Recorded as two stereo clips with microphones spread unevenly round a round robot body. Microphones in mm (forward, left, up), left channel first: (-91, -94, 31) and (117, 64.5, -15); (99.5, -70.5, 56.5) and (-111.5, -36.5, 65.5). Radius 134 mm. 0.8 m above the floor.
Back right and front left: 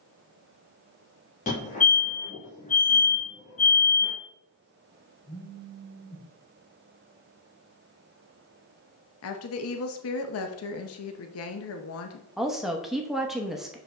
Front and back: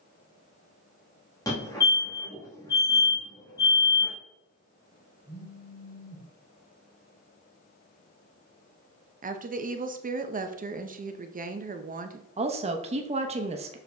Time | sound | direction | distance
1.5 | a fire alarm | 80° right | 3 m
5.3 | a phone buzzing | 80° right | 4 m
9.2 | a woman speaking | 155° right | 0.7 m
12.4 | a woman speaking | 115° left | 0.8 m